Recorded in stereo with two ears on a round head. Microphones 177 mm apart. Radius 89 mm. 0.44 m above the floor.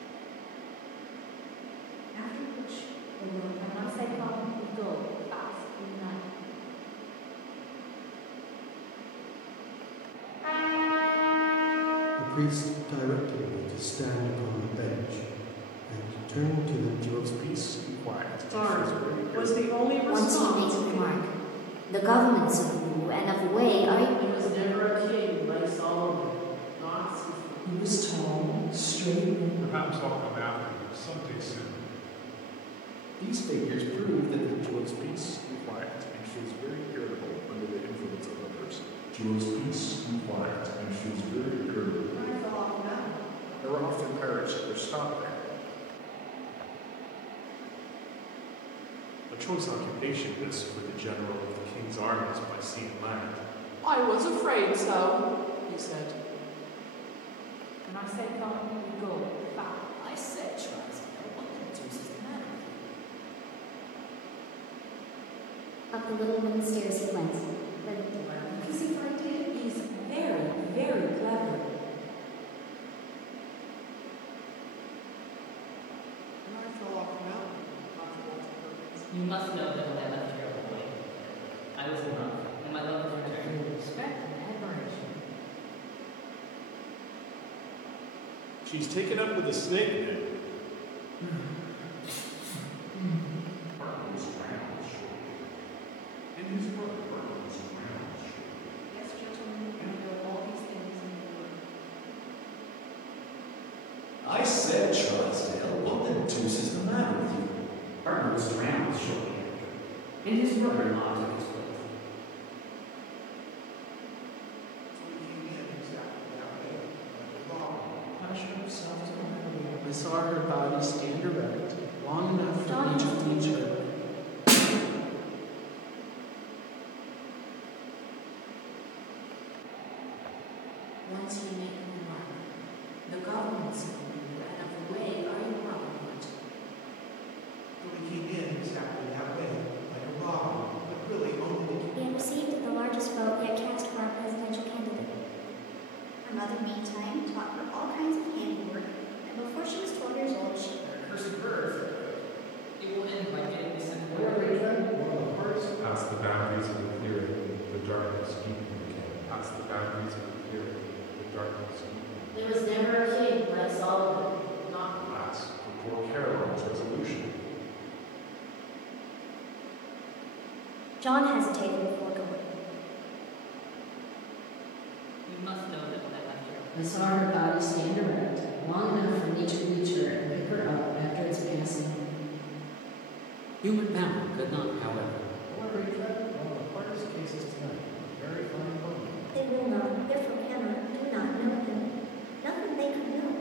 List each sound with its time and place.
2.1 s a woman speaking: 35° right (ahead or behind), 2.0 m
3.7 s a woman speaking: 20° right (ahead or behind), 0.8 m
10.4 s a trumpet: 55° left (ahead or behind), 2.5 m
12.2 s a man speaking: 25° left (ahead or behind), 0.8 m
17.0 s a man speaking: 20° right (ahead or behind), 0.8 m
18.5 s a woman speaking: 15° left (ahead or behind), 1.2 m
20.1 s a woman speaking: 15° left (ahead or behind), 0.8 m
24.2 s a woman speaking: 50° right (ahead or behind), 2 m
27.6 s a woman speaking: 20° right (ahead or behind), 2.5 m
29.6 s a man speaking: 5° left (ahead or behind), 1.9 m
33.2 s a man speaking: 35° right (ahead or behind), 1.5 m
34.6 s a man speaking: centre (ahead or behind), 0.7 m
39.1 s a man speaking: 25° right (ahead or behind), 1.5 m
42.1 s a woman speaking: 10° left (ahead or behind), 1.9 m
43.6 s a man speaking: 10° right (ahead or behind), 1.0 m
49.3 s a man speaking: 25° right (ahead or behind), 0.9 m
53.8 s a woman speaking: 20° right (ahead or behind), 1.0 m
57.9 s a woman speaking: 15° left (ahead or behind), 1.1 m
60.0 s a man speaking: centre (ahead or behind), 1.3 m
65.9 s a woman speaking: 10° left (ahead or behind), 1.1 m
68.1 s a woman speaking: 35° right (ahead or behind), 1.3 m
69.5 s a woman speaking: 40° right (ahead or behind), 0.9 m
76.4 s a woman speaking: 35° right (ahead or behind), 0.9 m
79.1 s a woman speaking: 30° left (ahead or behind), 2.5 m
83.2 s a man speaking: 20° left (ahead or behind), 1.2 m
88.7 s a man speaking: 20° right (ahead or behind), 0.7 m
91.2 s crying: 35° left (ahead or behind), 1.8 m
93.8 s a man speaking: 5° right (ahead or behind), 2.5 m
97.1 s a man speaking: 50° left (ahead or behind), 1.2 m
98.9 s a woman speaking: 30° right (ahead or behind), 1.4 m
104.2 s a man speaking: 40° left (ahead or behind), 2 m
108.0 s a man speaking: 45° right (ahead or behind), 1.5 m
115.0 s a man speaking: 30° right (ahead or behind), 2.5 m
118.0 s a woman speaking: 30° left (ahead or behind), 1.9 m
119.8 s a woman speaking: 15° right (ahead or behind), 1.0 m
122.7 s a woman speaking: 20° right (ahead or behind), 0.8 m
124.5 s a snare drum: 15° right (ahead or behind), 1.0 m
131.1 s a woman speaking: 60° left (ahead or behind), 1.9 m
137.8 s a man speaking: 40° left (ahead or behind), 2 m
142.0 s a woman speaking: 30° right (ahead or behind), 1.0 m
146.2 s a woman speaking: 15° right (ahead or behind), 1.4 m
150.8 s a man speaking: 30° left (ahead or behind), 2.5 m
154.1 s a man speaking: 30° left (ahead or behind), 1.6 m
155.8 s a man speaking: 65° right (ahead or behind), 2.5 m
159.3 s a man speaking: 20° right (ahead or behind), 1.2 m
162.3 s a woman speaking: 15° left (ahead or behind), 2 m
164.9 s a man speaking: centre (ahead or behind), 1.9 m
171.0 s a woman speaking: centre (ahead or behind), 1.0 m
175.3 s a woman speaking: 10° left (ahead or behind), 0.9 m
176.8 s a woman speaking: 40° left (ahead or behind), 1.1 m
183.6 s a man speaking: 20° right (ahead or behind), 0.8 m
185.5 s a man speaking: 15° left (ahead or behind), 1.5 m
189.3 s a woman speaking: 55° right (ahead or behind), 1.5 m